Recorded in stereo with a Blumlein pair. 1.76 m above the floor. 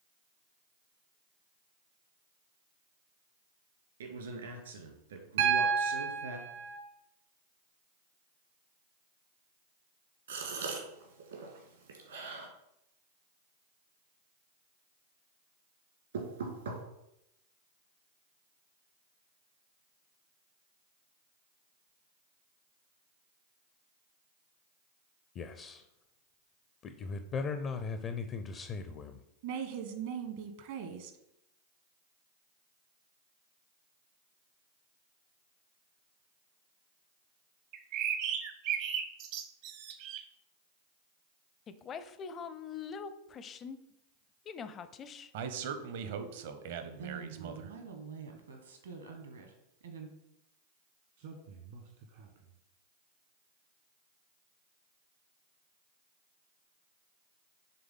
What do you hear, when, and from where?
4.0 s a man speaking: 65° right, 1.8 m
5.4 s a piano: 60° right, 1.2 m
10.3 s a gasp: 70° right, 1.7 m
16.1 s knocking: 65° right, 1.8 m
25.4 s a man speaking: 30° left, 0.5 m
29.4 s a woman speaking: 55° right, 1.1 m
37.7 s a bird: 45° right, 0.8 m
41.7 s a woman speaking: 25° left, 0.6 m
45.3 s a man speaking: 55° right, 0.8 m
46.9 s a woman speaking: 65° right, 1.4 m
51.2 s a man speaking: 55° right, 1.1 m